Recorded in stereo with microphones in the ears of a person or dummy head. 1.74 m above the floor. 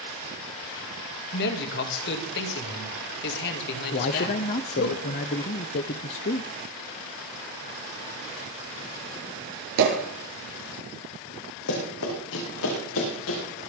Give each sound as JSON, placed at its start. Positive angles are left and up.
{"t": 1.3, "sound": "a man speaking", "side_deg": 60, "distance_m": 2.5}
{"t": 3.9, "sound": "a man speaking", "side_deg": 30, "distance_m": 0.6}
{"t": 9.8, "sound": "a pop", "side_deg": -80, "distance_m": 8.5}
{"t": 11.7, "sound": "running footsteps", "side_deg": 65, "distance_m": 6.0}